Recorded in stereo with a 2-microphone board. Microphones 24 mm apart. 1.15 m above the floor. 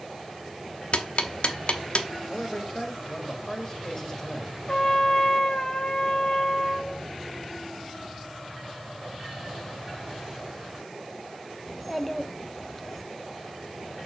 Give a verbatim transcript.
However, he found one of the hardest cases tonight. I do.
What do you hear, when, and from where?
0.9 s ticking: 55° left (ahead or behind), 0.9 m
2.3 s a man speaking: 25° left (ahead or behind), 2 m
4.7 s a trumpet: 35° left (ahead or behind), 1.4 m
11.7 s a child speaking: 10° left (ahead or behind), 0.9 m